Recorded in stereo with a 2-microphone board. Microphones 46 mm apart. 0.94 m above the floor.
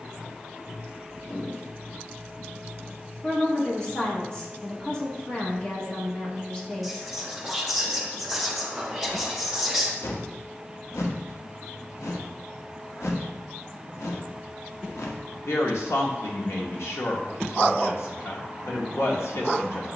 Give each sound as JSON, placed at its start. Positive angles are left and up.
{"t": 1.3, "sound": "footsteps", "side_deg": 35, "distance_m": 2.0}
{"t": 3.2, "sound": "a woman speaking", "side_deg": 20, "distance_m": 1.0}
{"t": 6.8, "sound": "whispering", "side_deg": -5, "distance_m": 1.0}
{"t": 10.0, "sound": "a whoosh", "side_deg": 85, "distance_m": 0.7}
{"t": 15.4, "sound": "a woman speaking", "side_deg": 80, "distance_m": 0.8}